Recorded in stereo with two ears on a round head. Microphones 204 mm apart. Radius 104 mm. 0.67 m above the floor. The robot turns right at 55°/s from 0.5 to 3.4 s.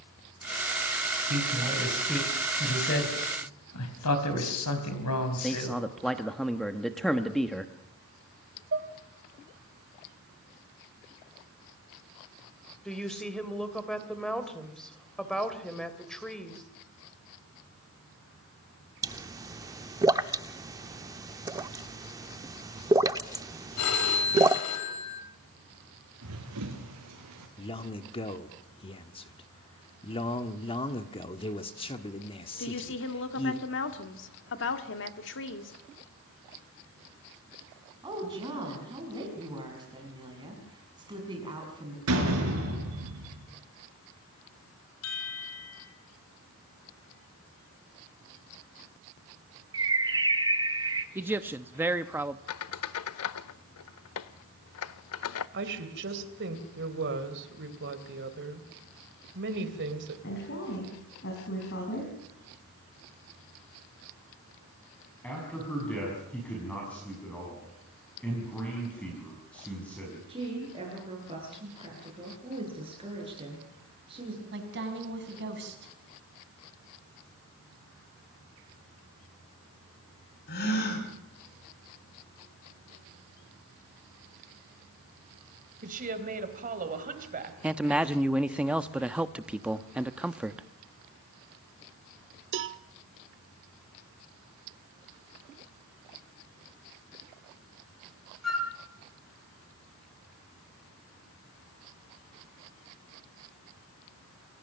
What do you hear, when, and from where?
1.3 s a man speaking: 45° right, 4 m; by 5.8 s 70° left, 4 m
5.4 s a man speaking: centre (ahead or behind), 1.0 m
8.7 s dishes clattering: 50° right (ahead or behind), 1.4 m
12.8 s a woman speaking: 5° left (ahead or behind), 2.5 m
19.0 s a pop: 15° right (ahead or behind), 0.6 m
23.8 s a phone ringing: 80° left, 3 m
26.2 s running footsteps: 75° right (ahead or behind), 4 m; by 27.5 s 80° right, 4.5 m
27.6 s a man speaking: 25° left (ahead or behind), 1.2 m
32.6 s a woman speaking: 55° left (ahead or behind), 1.8 m
38.0 s a woman speaking: 20° right (ahead or behind), 6 m
42.1 s a door slam: 65° right (ahead or behind), 8 m
45.0 s a chime: 65° left (ahead or behind), 3.5 m
49.7 s a bird: 20° right (ahead or behind), 1.1 m
51.1 s a man speaking: 10° right (ahead or behind), 0.7 m
52.5 s a squeak: 70° left (ahead or behind), 0.7 m
55.5 s a woman speaking: 50° right (ahead or behind), 3 m
60.2 s a woman speaking: 45° left (ahead or behind), 5.5 m
65.2 s a man speaking: 5° left (ahead or behind), 6 m
70.3 s a woman speaking: 20° right (ahead or behind), 8.5 m
74.5 s a woman speaking: 50° right (ahead or behind), 5 m
80.5 s a gasp: 40° left (ahead or behind), 4.5 m
85.8 s a woman speaking: 40° right (ahead or behind), 3 m
87.6 s a man speaking: 5° right (ahead or behind), 0.8 m
92.5 s a cowbell: 55° right (ahead or behind), 0.7 m
98.4 s a flute: centre (ahead or behind), 6.5 m